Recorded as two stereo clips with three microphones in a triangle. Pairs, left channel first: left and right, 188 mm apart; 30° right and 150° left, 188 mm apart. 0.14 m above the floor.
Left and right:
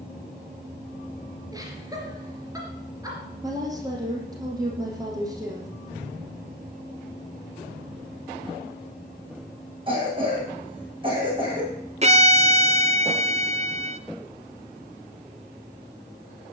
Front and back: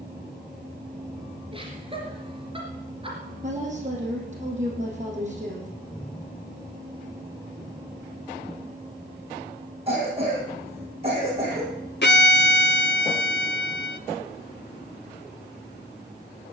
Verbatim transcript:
My last letter told you of my father's death.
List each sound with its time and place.
1.5 s laughter: 155° right, 3 m
3.4 s a woman speaking: 160° right, 5 m
9.9 s a cough: 150° right, 8 m
12.0 s a violin: 35° right, 0.6 m